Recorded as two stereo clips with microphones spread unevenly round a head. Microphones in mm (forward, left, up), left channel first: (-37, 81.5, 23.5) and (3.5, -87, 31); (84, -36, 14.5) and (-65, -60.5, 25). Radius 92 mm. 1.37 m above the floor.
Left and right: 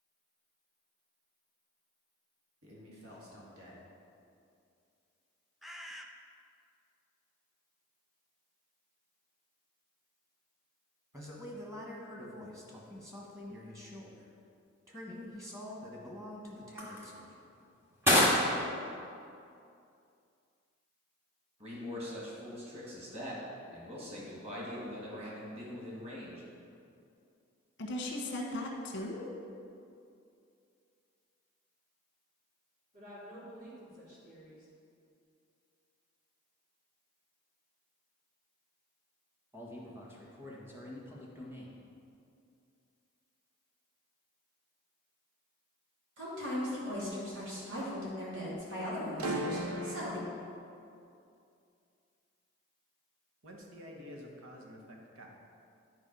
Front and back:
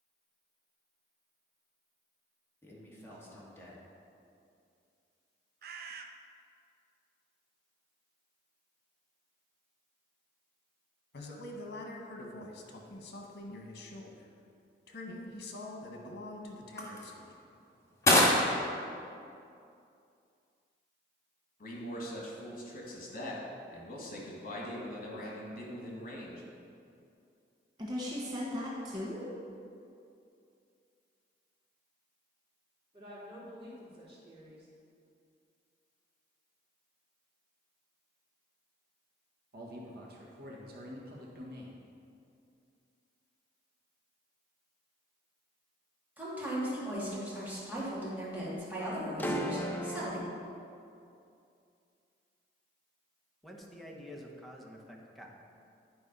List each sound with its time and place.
2.6 s a man speaking: 65° right, 2 m
5.6 s a bird: 165° right, 0.6 m
11.1 s a man speaking: straight ahead, 1.3 m
16.8 s crushing: 35° right, 1.2 m
21.6 s a man speaking: 15° right, 2 m
27.8 s a woman speaking: 120° left, 1.3 m
32.9 s a woman speaking: 115° right, 3.5 m
39.5 s a man speaking: 155° right, 1.7 m
46.2 s a woman speaking: 90° right, 3 m
49.2 s a piano: 70° right, 0.7 m
53.4 s a man speaking: 80° right, 1.3 m